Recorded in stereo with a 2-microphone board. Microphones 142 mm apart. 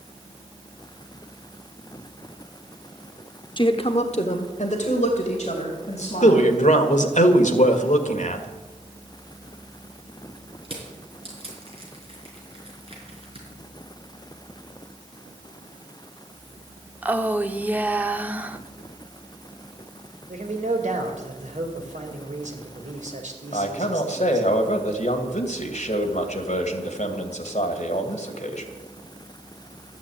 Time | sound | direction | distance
3.6 | a woman speaking | 35° left (ahead or behind) | 1.0 m
6.2 | a man speaking | 55° left (ahead or behind) | 1.8 m
10.7 | crushing | 40° right (ahead or behind) | 4.5 m
17.0 | a woman speaking | 10° right (ahead or behind) | 1.0 m
20.3 | a man speaking | 60° right (ahead or behind) | 2.5 m
23.5 | a man speaking | 55° left (ahead or behind) | 2 m